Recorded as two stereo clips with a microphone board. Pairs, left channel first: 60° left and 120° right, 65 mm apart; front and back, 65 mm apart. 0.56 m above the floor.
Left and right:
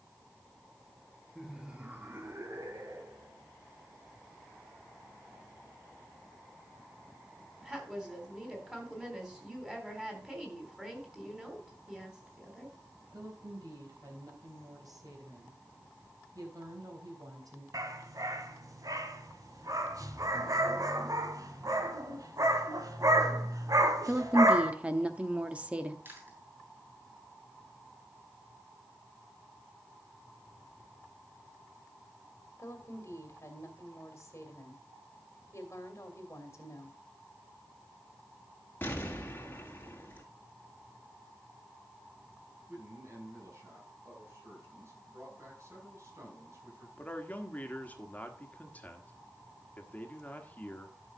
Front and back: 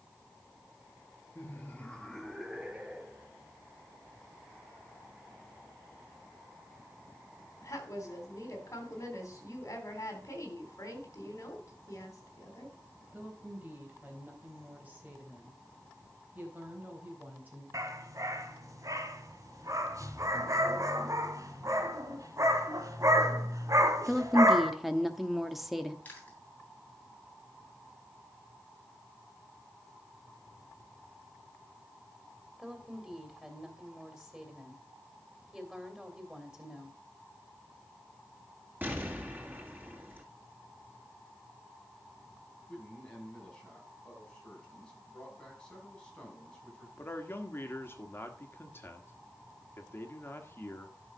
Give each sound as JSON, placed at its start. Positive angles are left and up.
{"t": 1.4, "sound": "laughter", "azimuth_deg": -30, "distance_m": 1.3}
{"t": 7.6, "sound": "a woman speaking", "azimuth_deg": -40, "distance_m": 3.5}
{"t": 13.1, "sound": "a woman speaking", "azimuth_deg": -120, "distance_m": 3.5}
{"t": 17.7, "sound": "a dog barking", "azimuth_deg": -145, "distance_m": 1.3}
{"t": 24.1, "sound": "a woman speaking", "azimuth_deg": -105, "distance_m": 0.9}
{"t": 26.1, "sound": "chewing", "azimuth_deg": -65, "distance_m": 3.0}
{"t": 32.6, "sound": "a woman speaking", "azimuth_deg": 105, "distance_m": 2.5}
{"t": 38.8, "sound": "an explosion", "azimuth_deg": 120, "distance_m": 2.0}
{"t": 42.7, "sound": "a man speaking", "azimuth_deg": -75, "distance_m": 4.0}
{"t": 47.0, "sound": "a man speaking", "azimuth_deg": 15, "distance_m": 1.4}